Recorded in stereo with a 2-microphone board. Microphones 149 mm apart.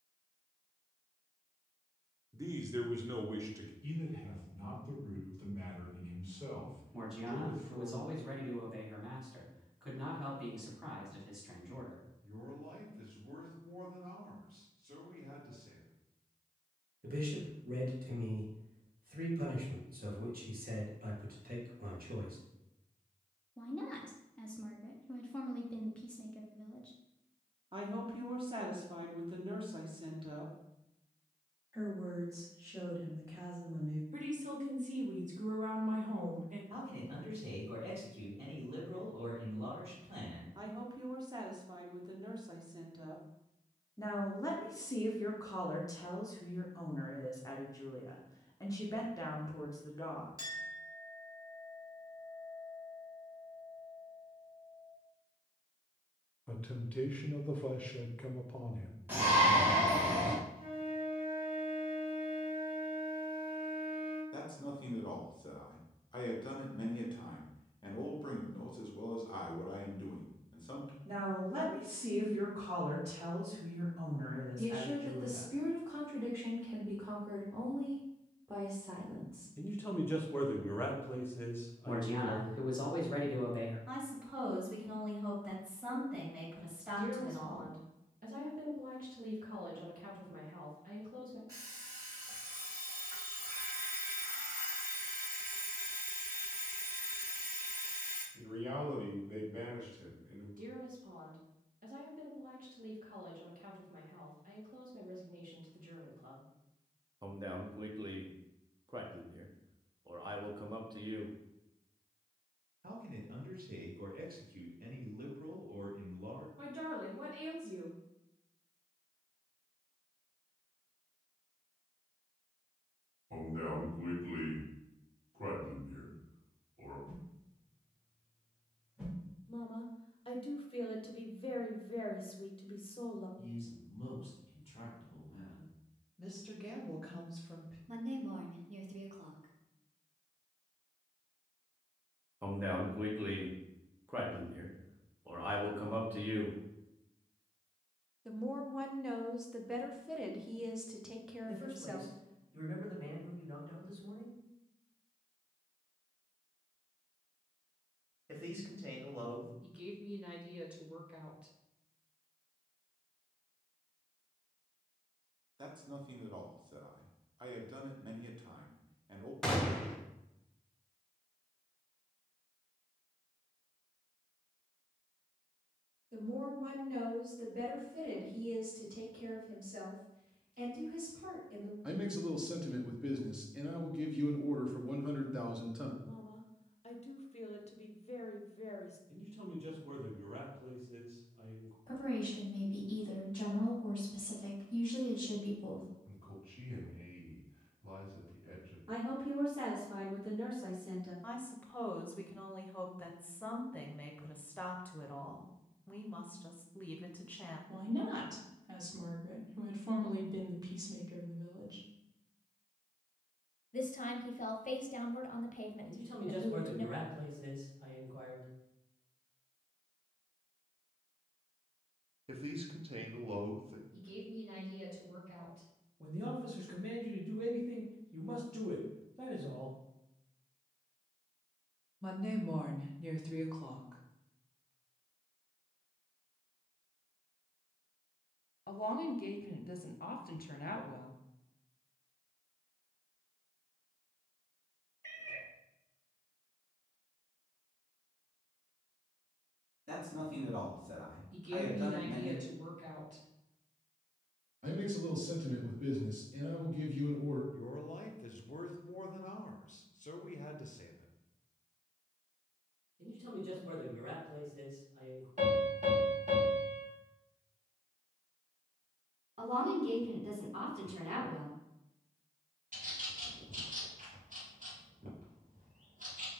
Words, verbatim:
These there was no wish to. He that hath not the root of the matter in himself. Morgiana, who was always ready to obey her master, could not help being surprised at his strange order. Your life is worth more than ours, so we had to save it. The bishop read to me three punishments of which he said I could take my choice. Why not? Asked Margaret, who had formerly been the peacemaker of the village. I hope you are satisfied with the nurse I sent up. Her words showed him the chasm anew. Pretty silken seaweeds grew around my home, and how can it undertake or execute any liberal or enlarged plan? I hope you are satisfied with the nurse I sent up. Now let me see if your collar tells who your owner is, added Julia, and she bent down towards the dog. A temptation of the flesh had come upon him. That's nothing at all, said I. I have done it many a time, and old Brink knows as well as I what I am doing. And sometimes. Now let me see if your collar tells who your owner is. Be assured that the spirit of contradiction can be conquered only by silence. Can you tell me just where the Murat place is? Morgiana, who was always ready to obey her. I suppose we can only hope that something may put a stop Dear to Miss it all. Holland, as I have been obliged to leave college on account of my health, I enclose my... In reality, they banished him. In... Dear Miss Pond, as I have been obliged to leave college on account of my health, I enclose my resignation to the German Club. Come down quickly, quietly, dear, or I will come up to you. How can it undertake or execute any liberal or enlarged... My darling, what ails you? Come down quickly, quietly, dear, or... Mama, I do feel it to be very, very sweet to be so lovely. He is a most intractable man. Mister Gamble comes from... Monday morn, near three o'clock. Come down quickly, quietly, dear, or I will come up to you. The more one knows, the better fitted he is to take care of himself. Place, you remember the man whom you knocked out this morning? If these contain a loaf... He gave me an idea to work out. That's nothing at all, said I. I have done it many a time, and old... The more one knows, the better fitted he is to take care of himself and do his part in the... I mix a little sentiment with business, and I will give you an order for one hundred thousand tons. Mama, I do feel it to be very, very... Can you tell me just where the Murat place is? I... Preparation may be either general or specific. Usually it should be both. And Colchian A lies at the edge of... I hope you are satisfied with the nurse I sent up. I suppose we can only hope that something may put a stop to it all. We must just leave it to chance. Why not? Asked Margaret, who had formerly been the peacemaker of the village. This time he fell face downward on the pavement. Can you tell me just where the Murat place is? I inquired. If these contain a loaf... He gave me an idea to work out. When the officers command you to do anything, you must do it. That is all. Monday morn, near three o'clock. A long engagement doesn't often turn out well. That's nothing at all, said I. He gave me an idea to work out. I mix a little sentiment with business, and I will give you an order. Your life is worth more than ours, so we had to save it. Can you tell me just where the Murat place is? I inquired. A long engagement doesn't often turn out well.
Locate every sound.
2.3 s a man speaking: 20° right (ahead or behind), 0.7 m
3.8 s a man speaking: 25° right (ahead or behind), 1.9 m
6.9 s a man speaking: 5° right (ahead or behind), 1.7 m
12.2 s a man speaking: 85° right, 1.6 m
17.0 s a man speaking: 80° right, 1.2 m
23.6 s a woman speaking: 5° left (ahead or behind), 0.5 m
27.7 s a woman speaking: 35° right (ahead or behind), 0.9 m
31.7 s a woman speaking: 20° right (ahead or behind), 1.7 m
34.1 s a woman speaking: 55° right (ahead or behind), 1.0 m
36.7 s a man speaking: 35° right (ahead or behind), 1.9 m
40.5 s a woman speaking: 25° right (ahead or behind), 0.7 m
44.0 s a woman speaking: 25° left (ahead or behind), 0.6 m
50.4 s a clink: 25° right (ahead or behind), 1.3 m
56.5 s a man speaking: 10° left (ahead or behind), 0.6 m
59.1 s a shout: 15° right (ahead or behind), 1.7 m
60.6 s a flute: 35° right (ahead or behind), 1.2 m
64.3 s a man speaking: 30° left (ahead or behind), 0.8 m
71.0 s a woman speaking: 45° right (ahead or behind), 1.5 m
74.6 s a woman speaking: 15° right (ahead or behind), 0.8 m
79.6 s a man speaking: 15° left (ahead or behind), 0.8 m
81.8 s a man speaking: 30° left (ahead or behind), 1.1 m
83.9 s a woman speaking: 10° right (ahead or behind), 1.7 m
87.0 s a woman speaking: 70° right (ahead or behind), 1.1 m
91.5 s an alarm clock: 25° right (ahead or behind), 1.5 m
98.3 s a man speaking: 25° right (ahead or behind), 2 m
100.6 s a woman speaking: 65° right (ahead or behind), 1.3 m
107.2 s a man speaking: 30° right (ahead or behind), 0.5 m
112.8 s a man speaking: 80° right, 0.9 m
116.6 s a woman speaking: 30° right (ahead or behind), 1.2 m
123.3 s a man speaking: 80° right, 2.0 m
127.1 s a whoosh: 5° right (ahead or behind), 1.0 m
129.5 s a woman speaking: 35° left (ahead or behind), 0.7 m
133.4 s a man speaking: 45° left (ahead or behind), 1.4 m
136.2 s a woman speaking: centre (ahead or behind), 0.8 m
137.9 s a woman speaking: 50° right (ahead or behind), 0.7 m
142.4 s a man speaking: 15° right (ahead or behind), 1.0 m
148.2 s a woman speaking: 5° right (ahead or behind), 0.7 m
151.4 s a man speaking: 30° right (ahead or behind), 2.0 m
158.3 s a man speaking: 15° right (ahead or behind), 1.4 m
159.6 s a woman speaking: 5° right (ahead or behind), 0.9 m
165.6 s a man speaking: 30° right (ahead or behind), 0.7 m
169.4 s a gunshot: 5° left (ahead or behind), 0.8 m
176.1 s a woman speaking: 70° right (ahead or behind), 1.9 m
181.8 s a man speaking: 5° right (ahead or behind), 0.7 m
186.0 s a woman speaking: 45° left (ahead or behind), 0.6 m
189.1 s a man speaking: 45° right (ahead or behind), 1.2 m
191.9 s a woman speaking: 35° left (ahead or behind), 1.3 m
196.1 s a man speaking: 85° right, 1.8 m
198.9 s a woman speaking: 30° right (ahead or behind), 1.4 m
201.2 s a woman speaking: 10° left (ahead or behind), 0.7 m
207.7 s a woman speaking: 25° right (ahead or behind), 0.9 m
213.7 s a woman speaking: 60° left (ahead or behind), 0.5 m
215.8 s a man speaking: 70° right (ahead or behind), 2.0 m
222.3 s a man speaking: 40° right (ahead or behind), 0.6 m
223.9 s a woman speaking: 55° right (ahead or behind), 1.6 m
226.0 s a man speaking: 25° right (ahead or behind), 1.1 m
232.0 s a woman speaking: 5° right (ahead or behind), 0.9 m
238.7 s a woman speaking: 85° left, 0.5 m
245.0 s a cat meowing: 20° left (ahead or behind), 0.7 m
249.9 s a man speaking: 75° right (ahead or behind), 1.7 m
251.3 s a woman speaking: 55° right (ahead or behind), 1.9 m
254.6 s a man speaking: 55° right (ahead or behind), 1.3 m
257.5 s a man speaking: 55° left (ahead or behind), 0.5 m
263.0 s a man speaking: 60° right (ahead or behind), 1.7 m
265.4 s a piano: 55° right (ahead or behind), 1.6 m
269.4 s a woman speaking: 45° right (ahead or behind), 1.5 m
272.7 s a bird: 60° right (ahead or behind), 1.0 m